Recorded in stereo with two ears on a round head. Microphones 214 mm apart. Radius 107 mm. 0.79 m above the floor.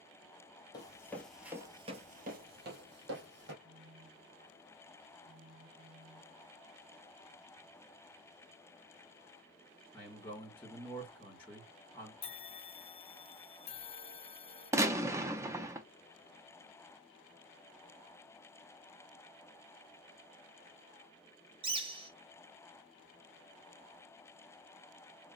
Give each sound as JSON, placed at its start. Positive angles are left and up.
{"t": 0.7, "sound": "running footsteps", "side_deg": 20, "distance_m": 1.0}
{"t": 3.6, "sound": "a phone buzzing", "side_deg": -25, "distance_m": 1.2}
{"t": 9.9, "sound": "a man speaking", "side_deg": 10, "distance_m": 1.1}
{"t": 12.2, "sound": "a bell", "side_deg": 25, "distance_m": 0.6}
{"t": 14.7, "sound": "a gunshot", "side_deg": -15, "distance_m": 0.5}
{"t": 21.6, "sound": "a bird", "side_deg": -20, "distance_m": 0.5}